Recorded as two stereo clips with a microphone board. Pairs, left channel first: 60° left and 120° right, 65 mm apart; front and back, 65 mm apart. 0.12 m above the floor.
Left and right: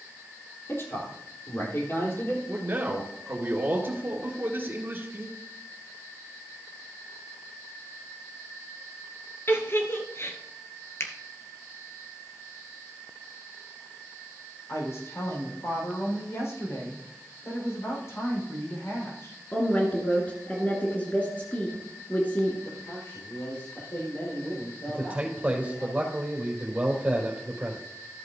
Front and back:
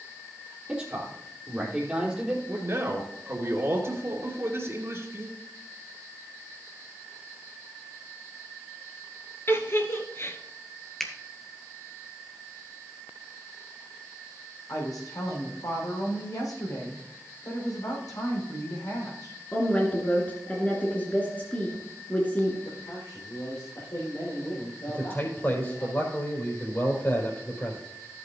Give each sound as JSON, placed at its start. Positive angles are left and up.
{"t": 0.7, "sound": "a man speaking", "azimuth_deg": 105, "distance_m": 4.0}
{"t": 2.5, "sound": "a man speaking", "azimuth_deg": -160, "distance_m": 2.0}
{"t": 9.5, "sound": "a giggle", "azimuth_deg": 30, "distance_m": 1.1}
{"t": 11.0, "sound": "a finger snap", "azimuth_deg": 85, "distance_m": 1.5}
{"t": 14.7, "sound": "a woman speaking", "azimuth_deg": 15, "distance_m": 5.5}
{"t": 19.5, "sound": "a woman speaking", "azimuth_deg": 30, "distance_m": 1.8}
{"t": 22.6, "sound": "a man speaking", "azimuth_deg": 25, "distance_m": 4.5}
{"t": 24.9, "sound": "a man speaking", "azimuth_deg": -50, "distance_m": 4.0}